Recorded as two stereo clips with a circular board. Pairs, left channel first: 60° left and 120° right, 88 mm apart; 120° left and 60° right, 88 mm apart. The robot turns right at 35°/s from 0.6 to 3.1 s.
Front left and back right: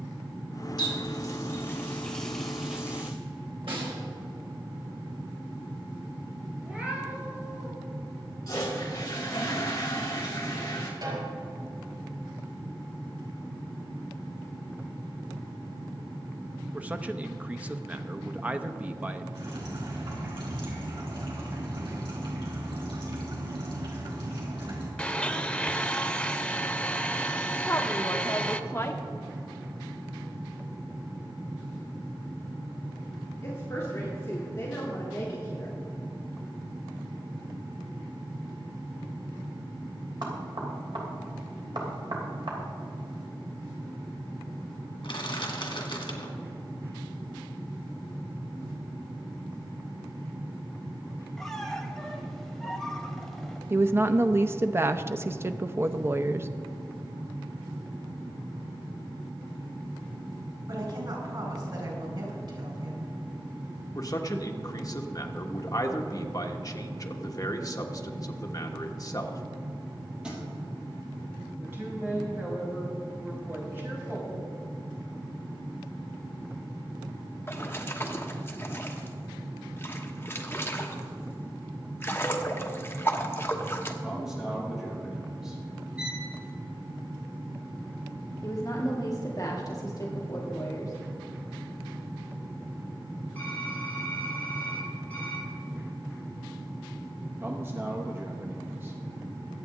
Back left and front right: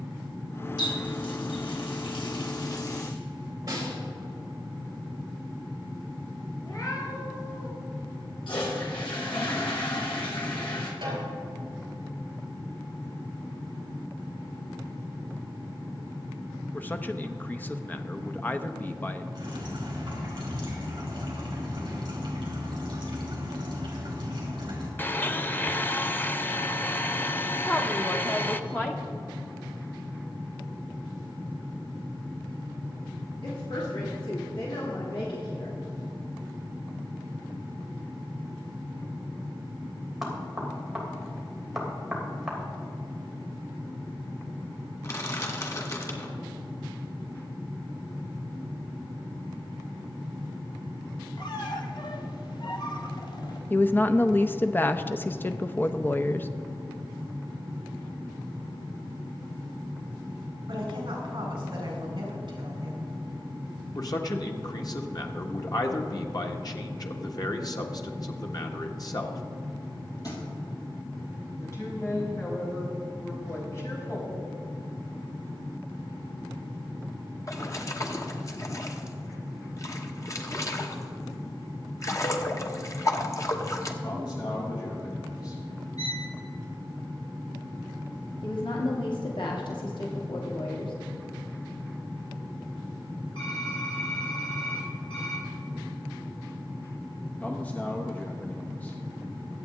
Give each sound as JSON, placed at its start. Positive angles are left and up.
{"t": 0.8, "sound": "a running tap", "azimuth_deg": 90, "distance_m": 2.5}
{"t": 3.7, "sound": "a snare drum", "azimuth_deg": -110, "distance_m": 4.5}
{"t": 6.6, "sound": "a cat meowing", "azimuth_deg": 165, "distance_m": 4.0}
{"t": 8.5, "sound": "a toilet flushing", "azimuth_deg": 110, "distance_m": 3.0}
{"t": 11.0, "sound": "a snare drum", "azimuth_deg": -85, "distance_m": 4.5}
{"t": 16.7, "sound": "a man speaking", "azimuth_deg": 175, "distance_m": 0.7}
{"t": 19.4, "sound": "dripping", "azimuth_deg": -95, "distance_m": 4.0}
{"t": 25.0, "sound": "a blender", "azimuth_deg": 115, "distance_m": 0.6}
{"t": 27.7, "sound": "a woman speaking", "azimuth_deg": 85, "distance_m": 0.8}
{"t": 33.4, "sound": "a woman speaking", "azimuth_deg": 120, "distance_m": 2.5}
{"t": 40.2, "sound": "knocking", "azimuth_deg": -145, "distance_m": 3.0}
{"t": 45.0, "sound": "crushing", "azimuth_deg": 75, "distance_m": 2.0}
{"t": 51.4, "sound": "a squeak", "azimuth_deg": 145, "distance_m": 1.2}
{"t": 53.7, "sound": "a woman speaking", "azimuth_deg": -175, "distance_m": 0.6}
{"t": 60.7, "sound": "a woman speaking", "azimuth_deg": -85, "distance_m": 4.0}
{"t": 64.0, "sound": "a man speaking", "azimuth_deg": 95, "distance_m": 1.2}
{"t": 70.2, "sound": "a thud", "azimuth_deg": 165, "distance_m": 4.0}
{"t": 71.6, "sound": "a woman speaking", "azimuth_deg": 175, "distance_m": 5.0}
{"t": 77.5, "sound": "a splash", "azimuth_deg": 105, "distance_m": 1.1}
{"t": 84.0, "sound": "a man speaking", "azimuth_deg": 155, "distance_m": 4.5}
{"t": 86.0, "sound": "a violin", "azimuth_deg": 160, "distance_m": 3.0}
{"t": 88.4, "sound": "a woman speaking", "azimuth_deg": 105, "distance_m": 1.5}
{"t": 93.3, "sound": "typing on a keyboard", "azimuth_deg": 130, "distance_m": 4.5}
{"t": 97.4, "sound": "a man speaking", "azimuth_deg": -175, "distance_m": 1.0}